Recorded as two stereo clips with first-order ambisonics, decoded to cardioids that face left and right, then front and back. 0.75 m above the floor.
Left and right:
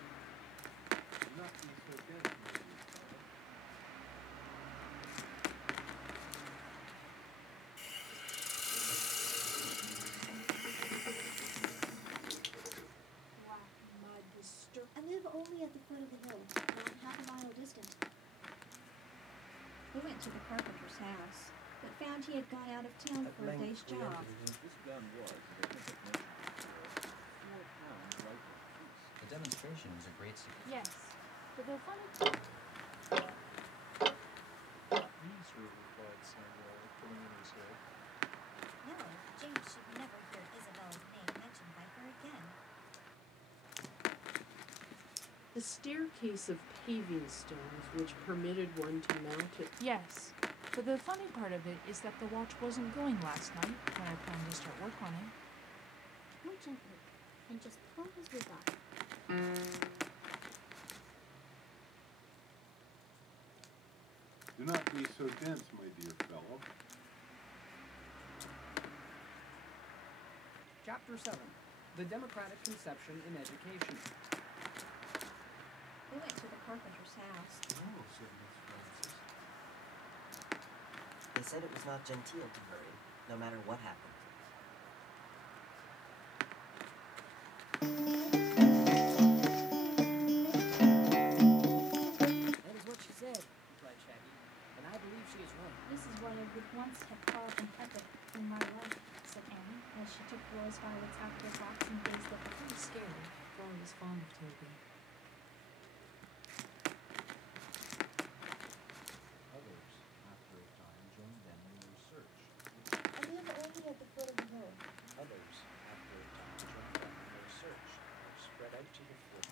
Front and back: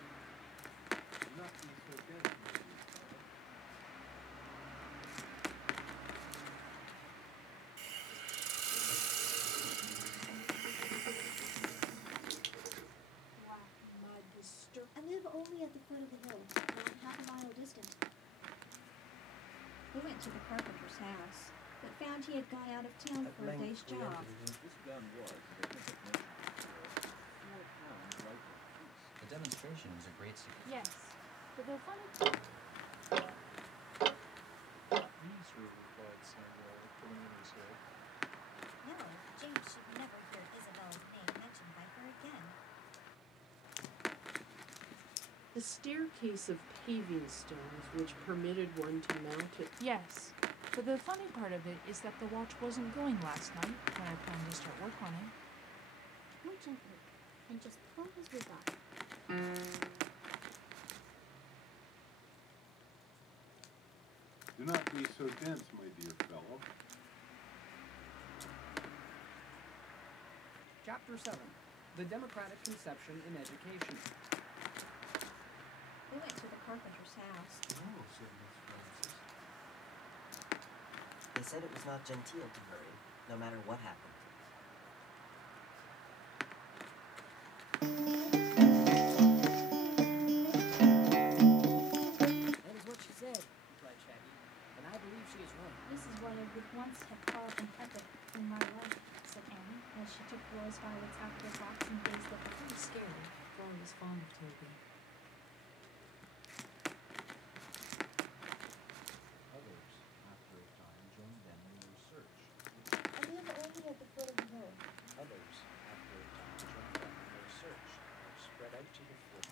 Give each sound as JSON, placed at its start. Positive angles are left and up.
{"t": 1.3, "sound": "a man speaking", "azimuth_deg": -75, "distance_m": 1.2}
{"t": 7.8, "sound": "a hiss", "azimuth_deg": 170, "distance_m": 1.0}
{"t": 13.4, "sound": "a woman speaking", "azimuth_deg": -65, "distance_m": 1.7}
{"t": 14.9, "sound": "a woman speaking", "azimuth_deg": -60, "distance_m": 2.0}
{"t": 19.9, "sound": "a woman speaking", "azimuth_deg": -45, "distance_m": 1.0}
{"t": 23.2, "sound": "a man speaking", "azimuth_deg": -75, "distance_m": 2.5}
{"t": 24.6, "sound": "a man speaking", "azimuth_deg": -85, "distance_m": 0.8}
{"t": 29.2, "sound": "a man speaking", "azimuth_deg": 135, "distance_m": 1.1}
{"t": 30.6, "sound": "a woman speaking", "azimuth_deg": -130, "distance_m": 1.2}
{"t": 32.2, "sound": "ticking", "azimuth_deg": -145, "distance_m": 0.6}
{"t": 35.2, "sound": "a man speaking", "azimuth_deg": 125, "distance_m": 0.8}
{"t": 38.8, "sound": "a woman speaking", "azimuth_deg": -15, "distance_m": 1.2}
{"t": 45.5, "sound": "a woman speaking", "azimuth_deg": 165, "distance_m": 1.0}
{"t": 49.8, "sound": "a woman speaking", "azimuth_deg": -145, "distance_m": 0.5}
{"t": 56.4, "sound": "a woman speaking", "azimuth_deg": -170, "distance_m": 0.7}
{"t": 59.3, "sound": "a piano", "azimuth_deg": -110, "distance_m": 2.0}
{"t": 64.6, "sound": "a man speaking", "azimuth_deg": -55, "distance_m": 1.5}
{"t": 70.8, "sound": "a man speaking", "azimuth_deg": 180, "distance_m": 0.7}
{"t": 76.1, "sound": "a woman speaking", "azimuth_deg": -15, "distance_m": 1.3}
{"t": 77.7, "sound": "a man speaking", "azimuth_deg": -65, "distance_m": 2.5}
{"t": 81.3, "sound": "a man speaking", "azimuth_deg": -70, "distance_m": 2.5}
{"t": 87.8, "sound": "a guitar", "azimuth_deg": 180, "distance_m": 0.8}
{"t": 92.6, "sound": "a man speaking", "azimuth_deg": -55, "distance_m": 0.6}
{"t": 95.9, "sound": "a woman speaking", "azimuth_deg": -90, "distance_m": 1.6}
{"t": 102.6, "sound": "a woman speaking", "azimuth_deg": -25, "distance_m": 1.3}
{"t": 109.5, "sound": "a man speaking", "azimuth_deg": -140, "distance_m": 2.0}
{"t": 113.2, "sound": "a woman speaking", "azimuth_deg": -80, "distance_m": 2.5}
{"t": 115.2, "sound": "a man speaking", "azimuth_deg": -75, "distance_m": 2.5}